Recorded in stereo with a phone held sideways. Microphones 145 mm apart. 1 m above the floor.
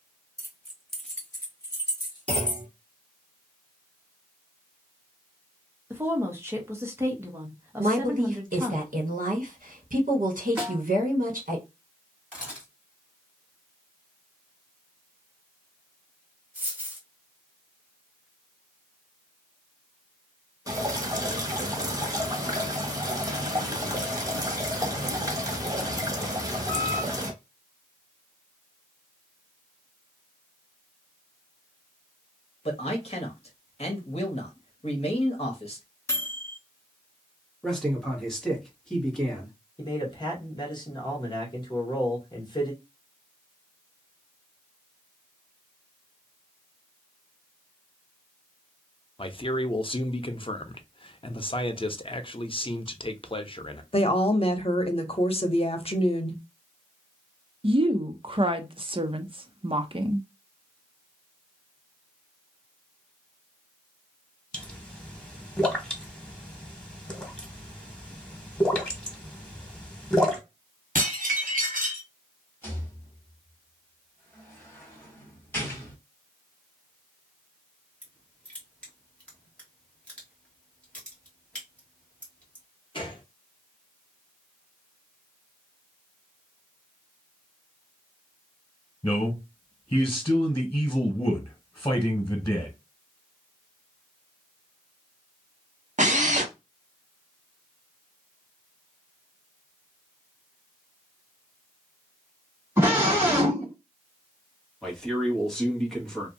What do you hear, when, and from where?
0.4 s keys jangling: 25° right (ahead or behind), 0.7 m; by 2.6 s 40° left (ahead or behind), 1.4 m
2.3 s a clunk: 50° right (ahead or behind), 1.0 m
5.9 s a woman speaking: 20° right (ahead or behind), 1.0 m
7.8 s a woman speaking: 80° right, 1.3 m
10.6 s a snare drum: 15° right (ahead or behind), 1.9 m
12.3 s a camera shutter: 10° right (ahead or behind), 1.4 m
16.6 s a dropped coin: 15° right (ahead or behind), 1.1 m
20.7 s dripping: 25° right (ahead or behind), 0.9 m
26.7 s a squeak: 20° left (ahead or behind), 0.8 m
32.6 s a man speaking: 45° left (ahead or behind), 1.2 m
36.1 s a microwave: 20° left (ahead or behind), 0.6 m
37.6 s a man speaking: 5° left (ahead or behind), 1.5 m
39.8 s a man speaking: 30° left (ahead or behind), 1.4 m
49.2 s a man speaking: 40° left (ahead or behind), 0.5 m
53.9 s a woman speaking: 45° left (ahead or behind), 0.6 m
57.6 s a woman speaking: 40° right (ahead or behind), 0.5 m
64.5 s a pop: 10° left (ahead or behind), 0.8 m
71.0 s dishes clattering: 80° right, 1.3 m
72.6 s a rattle: 15° left (ahead or behind), 1.6 m
78.0 s crushing: 10° left (ahead or behind), 1.5 m
83.0 s a gunshot: 40° left (ahead or behind), 1.0 m
89.0 s a man speaking: 30° left (ahead or behind), 0.9 m
96.0 s a drill: 65° right (ahead or behind), 0.8 m
102.8 s a scream: 15° right (ahead or behind), 1.9 m
104.8 s a man speaking: 5° left (ahead or behind), 1.3 m